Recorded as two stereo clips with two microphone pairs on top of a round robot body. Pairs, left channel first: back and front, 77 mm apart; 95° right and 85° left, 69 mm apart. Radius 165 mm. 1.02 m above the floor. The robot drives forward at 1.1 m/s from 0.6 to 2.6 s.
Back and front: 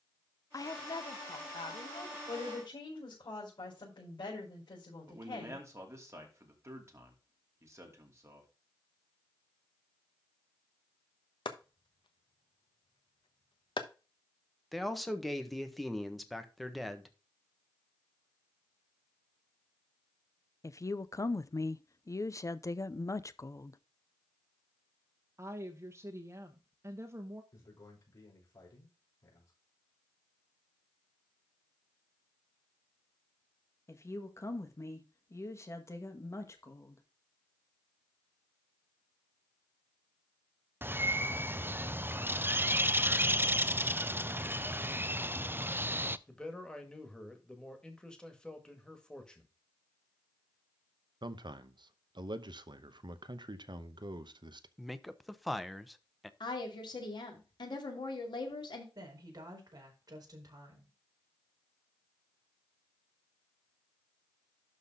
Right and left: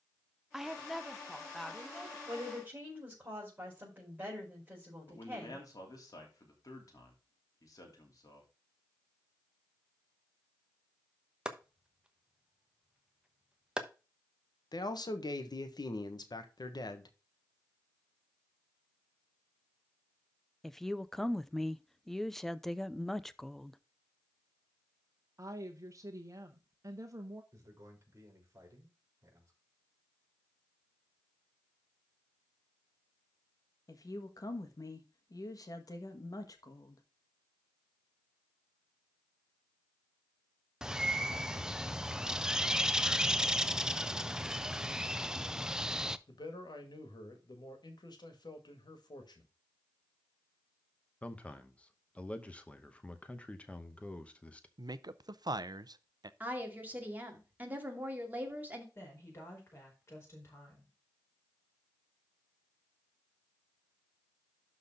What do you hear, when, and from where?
0.5 s a woman speaking: 160° left, 0.7 m; by 2.2 s 175° left, 2 m
2.3 s a woman speaking: 145° left, 4 m; by 5.6 s 150° left, 4.5 m
5.1 s a man speaking: 55° right, 3 m
11.4 s chopping: 160° left, 1.2 m
14.7 s a man speaking: 90° right, 1.5 m
20.6 s a woman speaking: 175° left, 0.8 m
25.4 s a woman speaking: 45° left, 1.0 m
27.5 s a man speaking: 135° left, 4.5 m
33.9 s a woman speaking: 130° right, 1.6 m
40.8 s a bird: 20° left, 0.7 m
46.3 s a man speaking: 100° right, 2 m
51.2 s a man speaking: 20° right, 1.0 m
54.8 s a man speaking: 85° left, 0.8 m
56.4 s a woman speaking: 150° left, 2.5 m
59.0 s a woman speaking: 40° right, 4.5 m